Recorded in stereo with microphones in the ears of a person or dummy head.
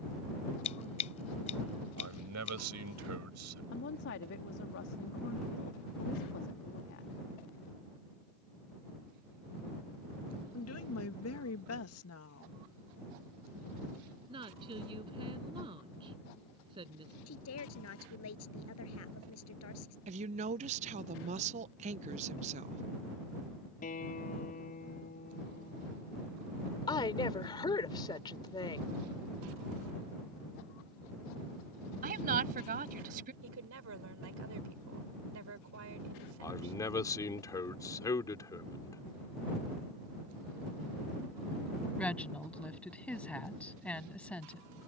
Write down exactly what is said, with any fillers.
I've never seen toads. On one side of it was a rustling cornfield. This wasn't to look at. I'm doing my very best now. Not till you've had lunch, said Missus He dared not relate the other half of Mister Darcy's... Have you noticed how the mussel anchors himself? I never heard of such a thing. I have not forgot your description. He could never learn like other people. Never acquired conception. I've never seen toads so determined. Reginald lifted his hat and assented.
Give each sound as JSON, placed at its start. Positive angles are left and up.
{"t": 0.6, "sound": "scissors", "side_deg": 35}
{"t": 2.0, "sound": "a man speaking", "side_deg": -85}
{"t": 3.7, "sound": "a woman speaking", "side_deg": 60}
{"t": 10.5, "sound": "a woman speaking", "side_deg": 70}
{"t": 14.3, "sound": "a woman speaking", "side_deg": -30}
{"t": 17.3, "sound": "a woman speaking", "side_deg": 85}
{"t": 20.1, "sound": "a woman speaking", "side_deg": -35}
{"t": 23.8, "sound": "a guitar", "side_deg": 40}
{"t": 26.9, "sound": "a woman speaking", "side_deg": 20}
{"t": 32.0, "sound": "a woman speaking", "side_deg": -50}
{"t": 33.4, "sound": "a woman speaking", "side_deg": -75}
{"t": 36.4, "sound": "a man speaking", "side_deg": 20}
{"t": 42.0, "sound": "a woman speaking", "side_deg": 5}